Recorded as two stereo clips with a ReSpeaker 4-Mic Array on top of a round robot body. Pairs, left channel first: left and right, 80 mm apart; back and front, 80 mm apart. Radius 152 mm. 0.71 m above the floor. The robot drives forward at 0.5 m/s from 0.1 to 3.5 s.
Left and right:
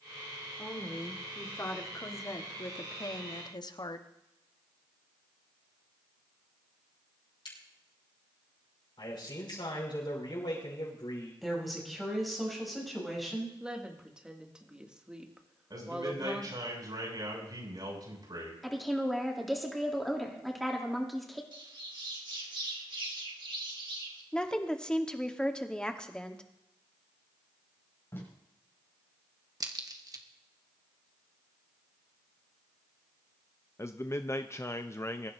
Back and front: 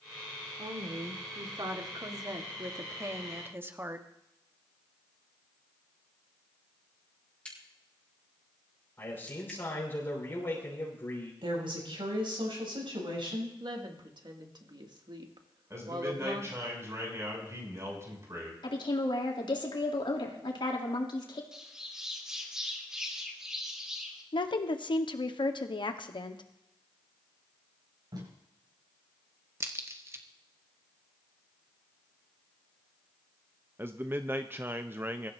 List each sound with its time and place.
0.6 s a woman speaking: 30° left, 2.5 m; by 4.1 s 60° left, 1.4 m
7.5 s a crack: 105° left, 5.5 m
9.0 s a man speaking: 120° left, 5.5 m
11.4 s a woman speaking: straight ahead, 8 m
13.6 s a woman speaking: 10° right, 2.5 m
15.7 s a man speaking: 55° right, 7.5 m
18.6 s a woman speaking: straight behind, 3.5 m
21.5 s a bird: 80° right, 2.5 m
24.3 s a woman speaking: 170° left, 1.4 m
28.1 s tape being pulled: 30° left, 7.5 m
29.6 s a crack: 55° right, 1.6 m
33.8 s a man speaking: 50° left, 0.9 m